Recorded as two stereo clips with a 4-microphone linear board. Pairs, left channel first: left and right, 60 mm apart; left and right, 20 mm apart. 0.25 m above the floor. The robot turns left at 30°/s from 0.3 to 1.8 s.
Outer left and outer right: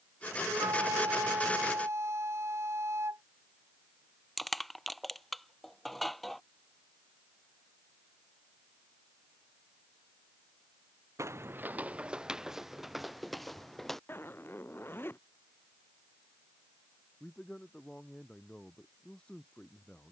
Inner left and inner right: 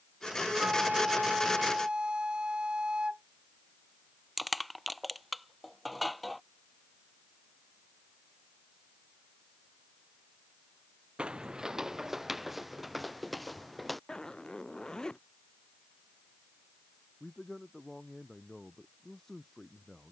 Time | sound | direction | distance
0.5 | a flute | 85° right | ?
4.4 | crushing | centre (ahead or behind) | ?
11.2 | footsteps | 55° right (ahead or behind) | ?
14.1 | a zipper | 35° left (ahead or behind) | ?
17.2 | a man speaking | 15° left (ahead or behind) | ?